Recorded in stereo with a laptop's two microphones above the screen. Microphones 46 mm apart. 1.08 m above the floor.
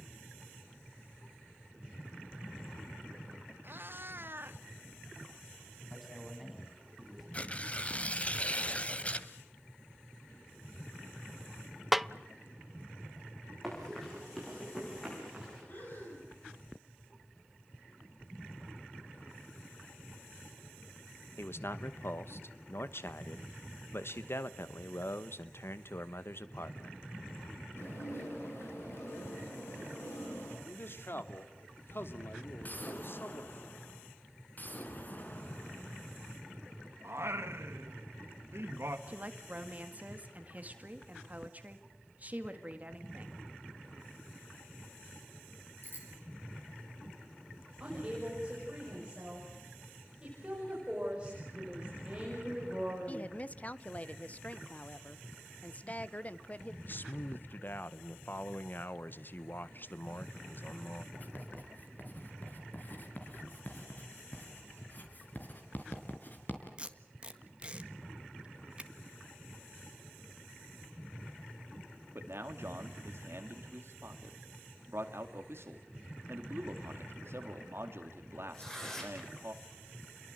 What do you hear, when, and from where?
3.6 s a cat meowing: 50° right (ahead or behind), 0.9 m
5.8 s a man speaking: centre (ahead or behind), 6.5 m
7.3 s tearing paper: 30° left (ahead or behind), 1.7 m
11.9 s a snare drum: centre (ahead or behind), 0.6 m
13.6 s running footsteps: 5° left (ahead or behind), 6.5 m; by 15.7 s 5° right (ahead or behind), 9.5 m
15.7 s breathing: 40° left (ahead or behind), 7.5 m
21.4 s a man speaking: 60° left (ahead or behind), 1.1 m
27.8 s dishes clattering: 60° left (ahead or behind), 10 m
30.6 s a man speaking: 55° left (ahead or behind), 2.5 m
32.6 s an explosion: 40° left (ahead or behind), 3.5 m
37.0 s singing: 65° right (ahead or behind), 1.9 m
39.1 s a woman speaking: 35° right (ahead or behind), 1.9 m
45.8 s a bicycle bell: 50° left (ahead or behind), 9 m
47.8 s a woman speaking: 25° right (ahead or behind), 6 m
53.1 s a woman speaking: 30° left (ahead or behind), 0.8 m
56.8 s a man speaking: 45° left (ahead or behind), 1.1 m
61.1 s writing: 40° left (ahead or behind), 4.5 m
66.8 s tape being pulled: 25° right (ahead or behind), 1.8 m
72.2 s a man speaking: 65° right (ahead or behind), 2.5 m
78.5 s tearing paper: 10° left (ahead or behind), 4.5 m